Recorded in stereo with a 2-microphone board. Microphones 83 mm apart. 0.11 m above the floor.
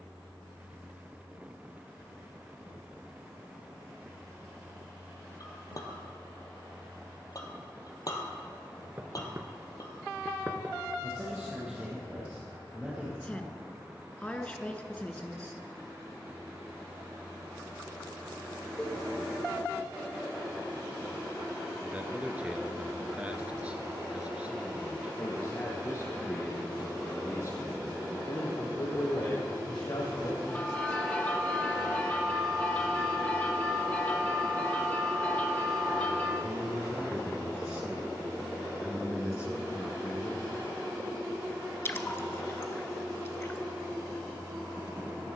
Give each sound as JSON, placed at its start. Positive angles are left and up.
{"t": 5.4, "sound": "a clink", "side_deg": 45, "distance_m": 2.0}
{"t": 9.0, "sound": "knocking", "side_deg": -30, "distance_m": 0.8}
{"t": 11.0, "sound": "a man speaking", "side_deg": -15, "distance_m": 4.0}
{"t": 13.2, "sound": "a woman speaking", "side_deg": 15, "distance_m": 1.1}
{"t": 18.8, "sound": "a cowbell", "side_deg": 15, "distance_m": 1.6}
{"t": 21.8, "sound": "a man speaking", "side_deg": -15, "distance_m": 1.4}
{"t": 25.2, "sound": "a man speaking", "side_deg": 40, "distance_m": 4.0}
{"t": 28.3, "sound": "a man speaking", "side_deg": 70, "distance_m": 5.0}
{"t": 30.5, "sound": "a bell", "side_deg": 20, "distance_m": 1.7}
{"t": 36.4, "sound": "a man speaking", "side_deg": -15, "distance_m": 1.9}
{"t": 41.9, "sound": "a splash", "side_deg": 30, "distance_m": 0.7}